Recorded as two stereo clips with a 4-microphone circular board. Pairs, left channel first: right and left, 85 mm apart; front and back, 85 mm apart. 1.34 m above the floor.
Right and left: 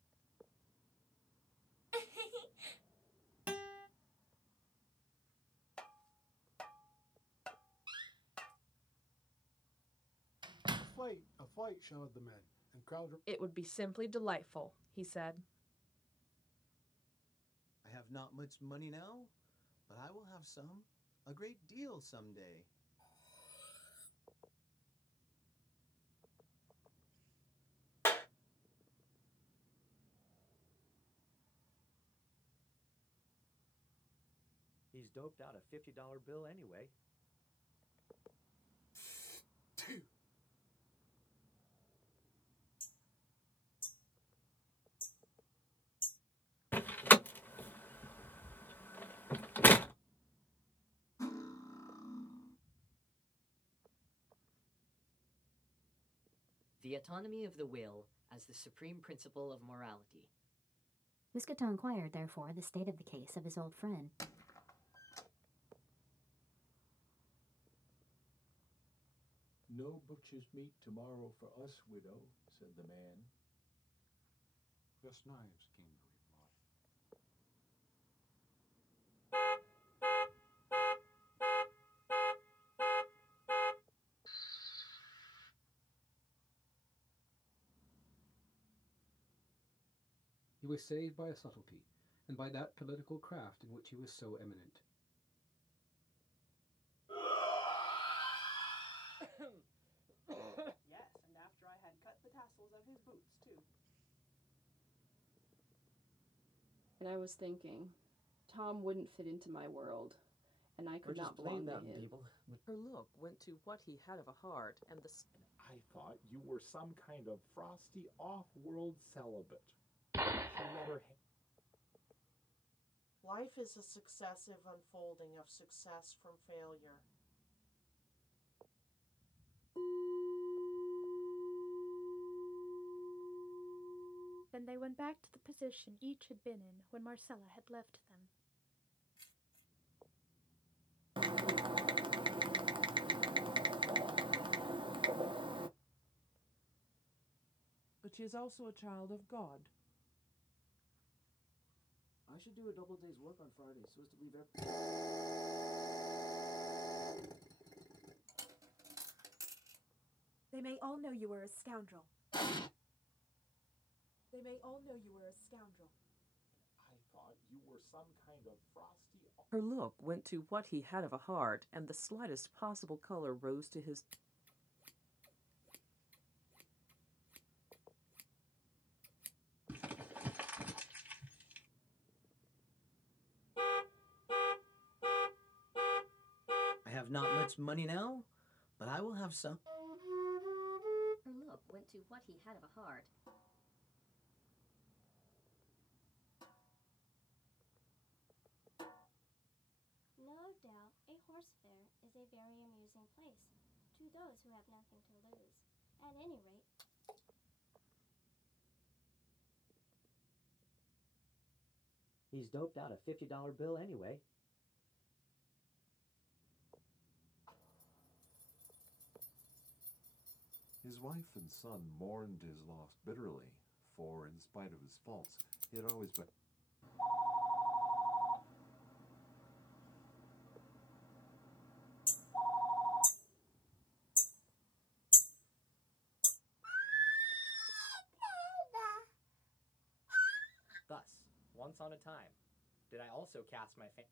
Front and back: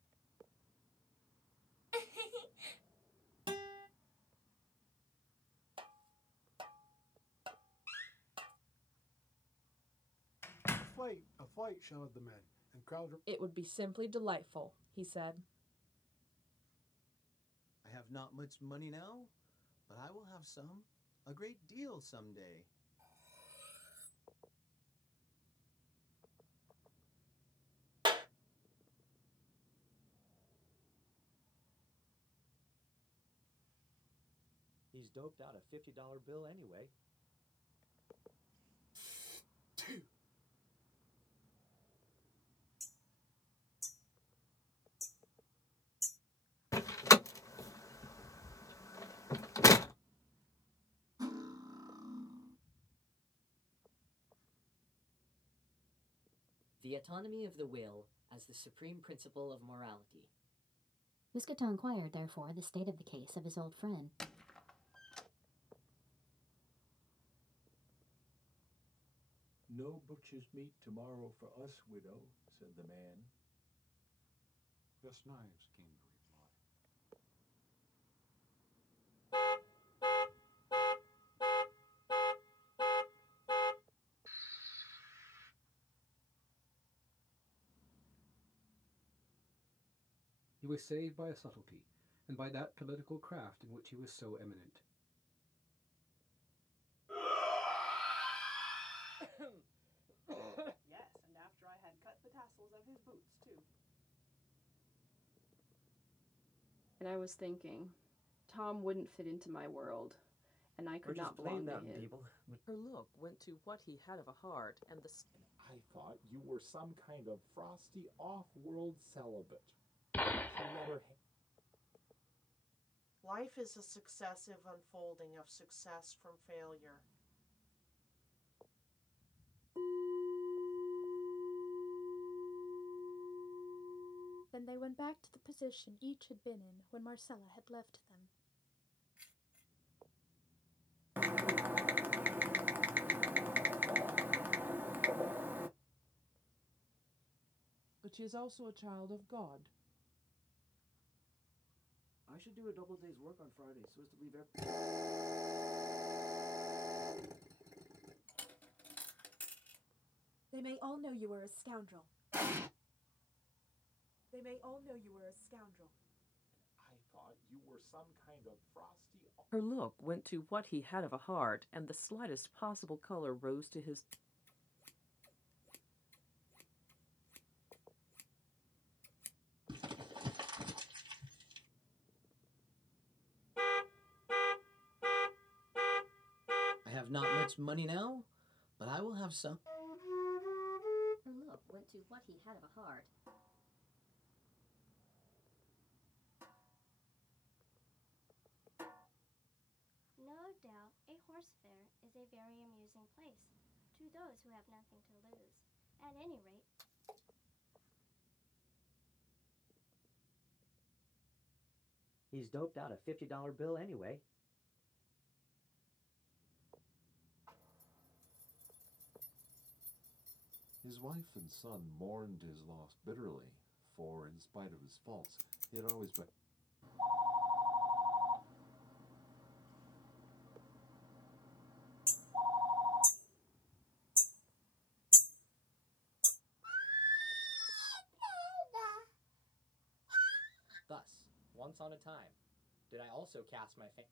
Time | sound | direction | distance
1.9 | a giggle | 135° left | 1.8 m
3.5 | a guitar | 165° left | 1.5 m
5.8 | tapping | 170° right | 0.9 m
7.9 | a door slam | 60° left | 0.5 m
10.8 | a man speaking | 50° right | 0.9 m
13.3 | a woman speaking | 170° right | 0.8 m
17.8 | a man speaking | 45° right | 0.9 m
23.0 | cutlery clinking | 130° right | 3 m
28.1 | a clap | 155° right | 1.5 m
34.9 | a man speaking | 160° right | 0.8 m
39.0 | breathing | 145° right | 2.5 m
42.8 | hammering | 90° right | 1.4 m
46.7 | a door slam | 30° right | 0.7 m
51.2 | cutlery clinking | 140° right | 1.1 m
56.8 | a man speaking | 170° left | 1.4 m
61.3 | a woman speaking | 155° left | 0.8 m
64.2 | a squeak | 80° right | 0.8 m
69.7 | a man speaking | 125° right | 2 m
75.0 | a man speaking | 135° right | 1.5 m
79.3 | an alarm | 25° right | 0.7 m
84.3 | a bird | 125° right | 3 m
90.6 | a man speaking | 130° right | 1.0 m
97.1 | a shout | 80° right | 2.5 m
99.2 | a cough | 135° left | 0.5 m
100.8 | a woman speaking | 135° right | 3 m
107.0 | a woman speaking | 100° left | 0.9 m
111.0 | a man speaking | 120° left | 1.3 m
112.7 | a woman speaking | 45° right | 0.7 m
115.3 | a man speaking | 165° right | 1.6 m
120.1 | a gunshot | 55° left | 1.2 m
123.2 | a woman speaking | 85° right | 2 m
129.8 | a bell | 120° right | 3 m
134.5 | a woman speaking | 20° left | 0.6 m
139.2 | keys jangling | 105° right | 2.5 m
141.2 | typing on a keyboard | 115° left | 0.8 m
148.0 | a woman speaking | 150° right | 0.5 m
152.3 | a man speaking | 120° right | 2.5 m
154.5 | a drill | 130° right | 3 m
158.3 | a dropped coin | 60° left | 1.1 m
160.5 | a woman speaking | 155° left | 1.4 m
162.3 | an explosion | 115° right | 3 m
164.3 | a woman speaking | 115° right | 2.0 m
166.5 | a man speaking | 80° right | 2 m
169.5 | a woman speaking | 55° left | 0.5 m
174.1 | scissors | 40° left | 0.8 m
179.7 | crumpling | 160° left | 2.5 m
183.6 | an alarm | 80° right | 1.8 m
186.8 | a man speaking | 155° right | 1.2 m
189.7 | a flute | 50° left | 0.6 m
191.2 | a woman speaking | straight behind | 2 m
193.3 | a cupboard door | 120° right | 3 m
200.2 | a woman speaking | 100° right | 1.8 m
206.8 | a splash | 130° right | 1.5 m
212.3 | a man speaking | 75° right | 0.8 m
217.5 | a zipper | 125° right | 2.5 m
220.8 | a man speaking | 150° right | 1.3 m
225.2 | scissors | 55° left | 0.6 m
226.8 | a phone ringing | 145° right | 1.9 m
232.1 | hammering | 115° right | 2.5 m
236.6 | singing | 160° left | 1.9 m
240.9 | a man speaking | 155° right | 1.4 m